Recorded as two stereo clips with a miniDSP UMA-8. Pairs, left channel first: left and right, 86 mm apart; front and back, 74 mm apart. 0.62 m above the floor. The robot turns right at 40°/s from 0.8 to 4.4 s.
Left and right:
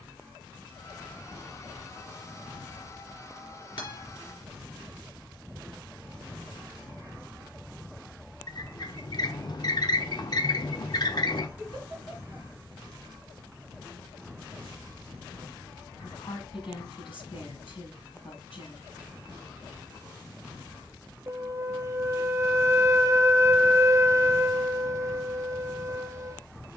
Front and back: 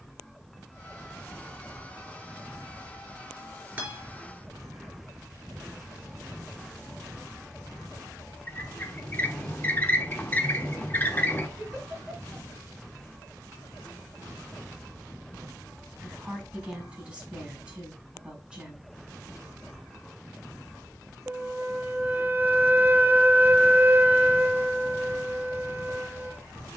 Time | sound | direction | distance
3.8 | a guitar | 110° left | 4 m
8.5 | a squeak | 60° left | 0.9 m
11.6 | a giggle | 95° left | 3.5 m
16.0 | a woman speaking | 105° left | 5.5 m
21.3 | a flute | 125° right | 0.8 m